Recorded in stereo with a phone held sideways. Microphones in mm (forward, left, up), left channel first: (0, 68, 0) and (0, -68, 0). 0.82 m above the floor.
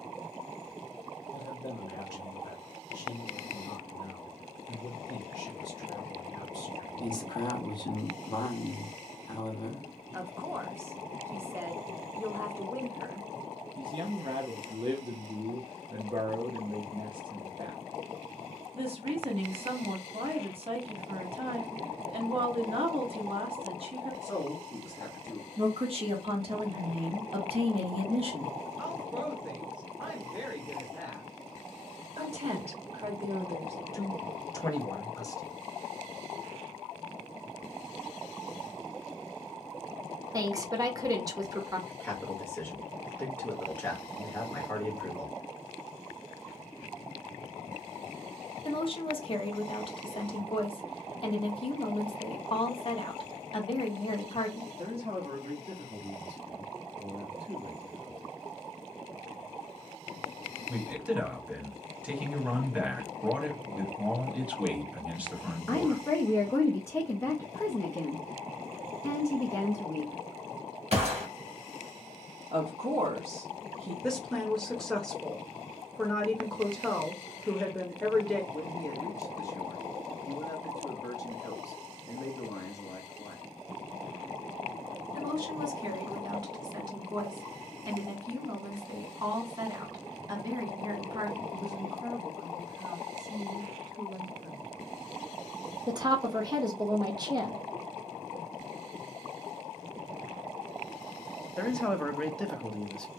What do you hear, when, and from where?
1.3 s a man speaking: 40° left (ahead or behind), 0.8 m
6.9 s a man speaking: 35° left (ahead or behind), 1.1 m
10.1 s a woman speaking: 20° right (ahead or behind), 0.8 m
13.8 s a man speaking: 40° right (ahead or behind), 0.6 m
18.7 s a woman speaking: 50° right (ahead or behind), 1.1 m
24.2 s a man speaking: 25° left (ahead or behind), 1.2 m
25.6 s a woman speaking: 50° right (ahead or behind), 0.9 m
28.8 s a woman speaking: 5° right (ahead or behind), 0.8 m
32.2 s a woman speaking: 55° right (ahead or behind), 1.1 m
33.9 s a man speaking: 25° left (ahead or behind), 0.7 m
40.3 s a woman speaking: 30° right (ahead or behind), 0.7 m
41.9 s a man speaking: 15° left (ahead or behind), 1.1 m
48.6 s a woman speaking: 45° left (ahead or behind), 0.9 m
54.8 s a man speaking: 55° right (ahead or behind), 1.6 m
60.7 s a man speaking: 10° right (ahead or behind), 1.0 m
65.7 s a woman speaking: 20° left (ahead or behind), 0.6 m
70.9 s a gunshot: 55° right (ahead or behind), 1.5 m
72.5 s a woman speaking: 50° right (ahead or behind), 0.9 m
74.0 s a woman speaking: centre (ahead or behind), 0.6 m
78.5 s a man speaking: 25° left (ahead or behind), 1.0 m
85.2 s a woman speaking: 35° right (ahead or behind), 1.3 m
91.5 s a woman speaking: 30° right (ahead or behind), 1.1 m
95.9 s a woman speaking: 35° right (ahead or behind), 0.7 m
101.6 s a man speaking: 5° left (ahead or behind), 0.6 m